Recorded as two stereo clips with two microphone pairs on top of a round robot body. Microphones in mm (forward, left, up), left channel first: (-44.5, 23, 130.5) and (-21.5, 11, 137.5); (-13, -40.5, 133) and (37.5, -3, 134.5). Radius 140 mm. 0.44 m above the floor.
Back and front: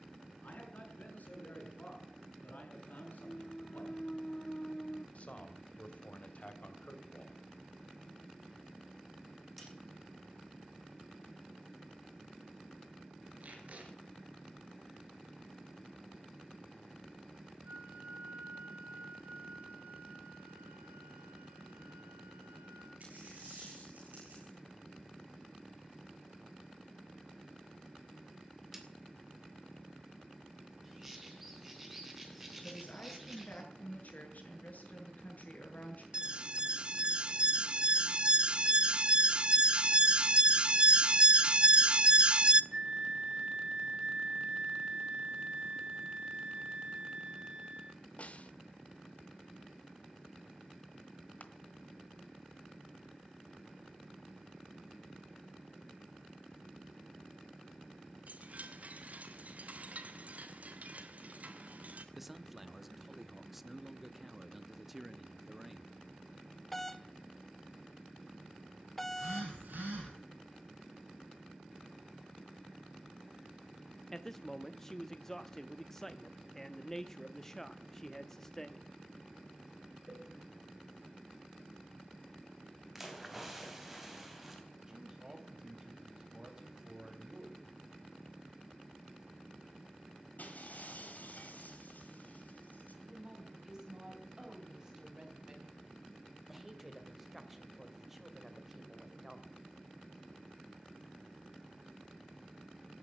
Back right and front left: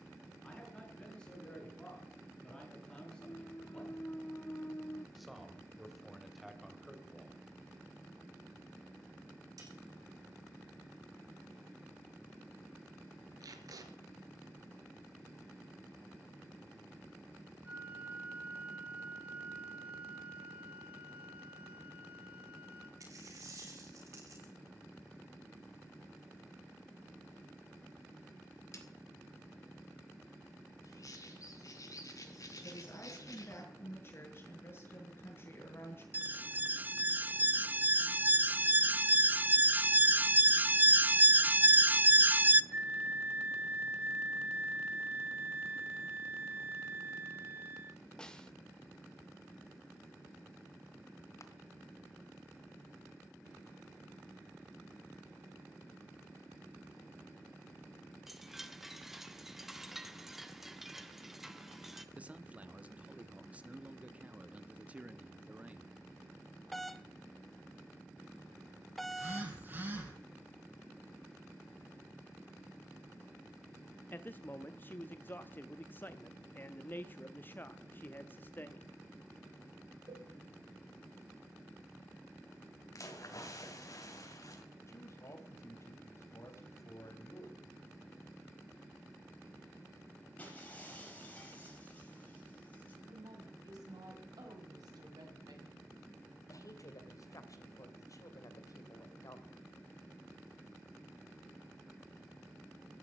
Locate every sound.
0.4 s a man speaking: 140° left, 6.5 m
3.2 s a clunk: 170° left, 0.8 m
5.2 s a man speaking: 125° left, 3 m
9.6 s a snare drum: 60° left, 9 m
13.4 s tape being pulled: 10° left, 2.5 m
17.6 s a flute: 30° right, 3 m
23.0 s a dropped coin: 5° left, 7 m
28.7 s a snare drum: 115° right, 3.5 m
30.8 s a bird: 115° right, 4 m
32.6 s a woman speaking: 160° left, 7.5 m
36.1 s an alarm: 10° left, 0.7 m
42.7 s a flute: 10° left, 1.3 m
48.2 s a snare drum: 140° left, 1.8 m
51.4 s crushing: 175° left, 1.3 m
58.3 s a chime: 50° right, 1.8 m
62.1 s a man speaking: 80° left, 1.3 m
66.7 s a doorbell: 135° left, 1.2 m
69.0 s a phone buzzing: 25° right, 4 m
74.1 s a man speaking: 170° right, 1.0 m
80.1 s a cowbell: 20° left, 4 m
83.0 s a splash: 115° right, 3.5 m
84.9 s a man speaking: 100° right, 3.5 m
90.4 s breaking glass: 150° left, 7 m
93.1 s a woman speaking: 40° left, 5 m
96.5 s a woman speaking: 120° right, 2.5 m